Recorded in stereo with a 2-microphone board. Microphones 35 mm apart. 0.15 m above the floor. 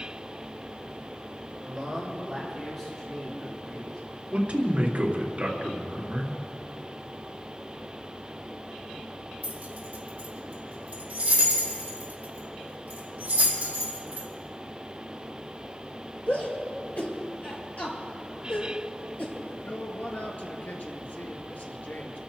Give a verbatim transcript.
Long black-haired stream of great. What do you make of it, Doctor Mortimer?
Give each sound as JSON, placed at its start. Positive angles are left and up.
{"t": 1.6, "sound": "a man speaking", "side_deg": -5, "distance_m": 6.0}
{"t": 4.3, "sound": "a man speaking", "side_deg": -35, "distance_m": 2.5}
{"t": 9.4, "sound": "keys jangling", "side_deg": -40, "distance_m": 4.5}
{"t": 16.3, "sound": "a shout", "side_deg": 55, "distance_m": 4.0}
{"t": 19.6, "sound": "a man speaking", "side_deg": 60, "distance_m": 2.0}